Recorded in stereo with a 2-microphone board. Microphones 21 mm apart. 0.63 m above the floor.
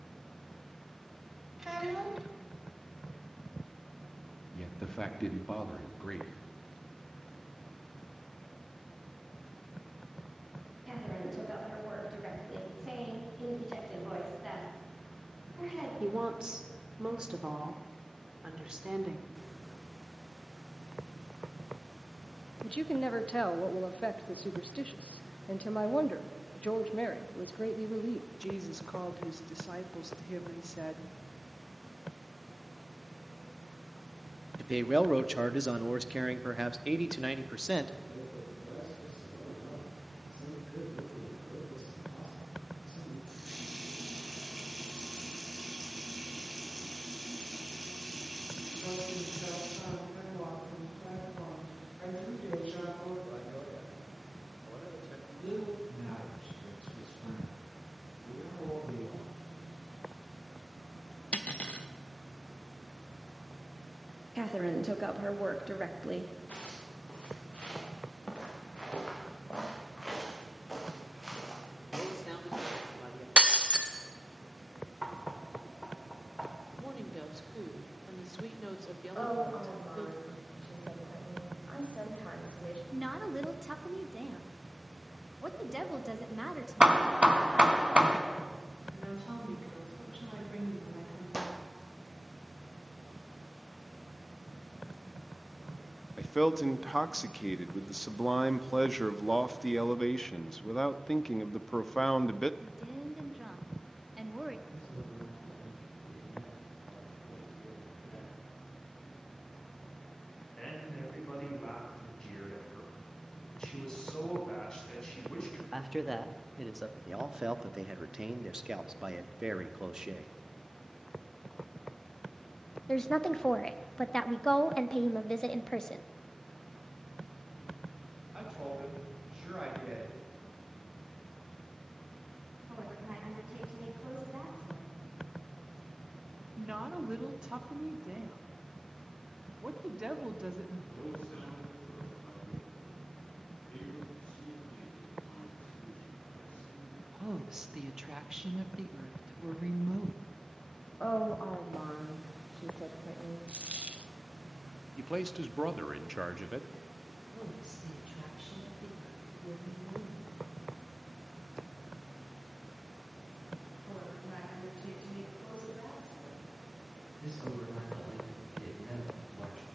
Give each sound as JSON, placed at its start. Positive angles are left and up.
{"t": 1.6, "sound": "a child speaking", "side_deg": -20, "distance_m": 3.0}
{"t": 4.5, "sound": "a man speaking", "side_deg": 15, "distance_m": 1.4}
{"t": 10.9, "sound": "a woman speaking", "side_deg": 0, "distance_m": 5.5}
{"t": 16.0, "sound": "a woman speaking", "side_deg": -40, "distance_m": 1.7}
{"t": 22.6, "sound": "a woman speaking", "side_deg": 50, "distance_m": 0.8}
{"t": 28.4, "sound": "a woman speaking", "side_deg": 10, "distance_m": 1.0}
{"t": 34.6, "sound": "a man speaking", "side_deg": -40, "distance_m": 0.7}
{"t": 38.0, "sound": "a man speaking", "side_deg": 45, "distance_m": 7.0}
{"t": 43.3, "sound": "a running tap", "side_deg": -30, "distance_m": 3.0}
{"t": 48.8, "sound": "a woman speaking", "side_deg": 65, "distance_m": 7.5}
{"t": 53.2, "sound": "a man speaking", "side_deg": 10, "distance_m": 2.5}
{"t": 55.3, "sound": "a man speaking", "side_deg": 60, "distance_m": 8.5}
{"t": 61.3, "sound": "cutlery clinking", "side_deg": 75, "distance_m": 0.9}
{"t": 64.3, "sound": "a woman speaking", "side_deg": -10, "distance_m": 0.9}
{"t": 66.5, "sound": "footsteps", "side_deg": 80, "distance_m": 5.0}
{"t": 71.9, "sound": "a man speaking", "side_deg": 25, "distance_m": 1.7}
{"t": 73.4, "sound": "breaking glass", "side_deg": -60, "distance_m": 1.0}
{"t": 75.0, "sound": "knocking", "side_deg": 5, "distance_m": 2.0}
{"t": 76.8, "sound": "a woman speaking", "side_deg": -10, "distance_m": 1.7}
{"t": 79.2, "sound": "a woman speaking", "side_deg": 60, "distance_m": 3.5}
{"t": 82.9, "sound": "a woman speaking", "side_deg": 25, "distance_m": 1.2}
{"t": 86.8, "sound": "hammering", "side_deg": -45, "distance_m": 1.3}
{"t": 88.9, "sound": "a woman speaking", "side_deg": -45, "distance_m": 6.5}
{"t": 91.3, "sound": "a gunshot", "side_deg": 10, "distance_m": 0.6}
{"t": 96.2, "sound": "a man speaking", "side_deg": 15, "distance_m": 0.6}
{"t": 102.6, "sound": "a woman speaking", "side_deg": -10, "distance_m": 1.2}
{"t": 104.7, "sound": "a man speaking", "side_deg": 80, "distance_m": 7.5}
{"t": 110.6, "sound": "a man speaking", "side_deg": 35, "distance_m": 4.5}
{"t": 115.7, "sound": "a man speaking", "side_deg": -5, "distance_m": 0.9}
{"t": 117.1, "sound": "a man speaking", "side_deg": -40, "distance_m": 0.9}
{"t": 122.9, "sound": "a woman speaking", "side_deg": 20, "distance_m": 0.7}
{"t": 128.3, "sound": "a man speaking", "side_deg": -20, "distance_m": 3.0}
{"t": 132.7, "sound": "a woman speaking", "side_deg": -65, "distance_m": 5.5}
{"t": 136.6, "sound": "a woman speaking", "side_deg": -40, "distance_m": 1.4}
{"t": 140.9, "sound": "a man speaking", "side_deg": 80, "distance_m": 7.5}
{"t": 147.1, "sound": "a woman speaking", "side_deg": -30, "distance_m": 1.1}
{"t": 151.0, "sound": "a woman speaking", "side_deg": 35, "distance_m": 1.0}
{"t": 153.5, "sound": "a dropped coin", "side_deg": -55, "distance_m": 0.6}
{"t": 155.0, "sound": "a man speaking", "side_deg": 0, "distance_m": 0.8}
{"t": 157.3, "sound": "a woman speaking", "side_deg": -60, "distance_m": 2.0}
{"t": 163.8, "sound": "a woman speaking", "side_deg": 55, "distance_m": 6.0}
{"t": 167.2, "sound": "a man speaking", "side_deg": 40, "distance_m": 6.5}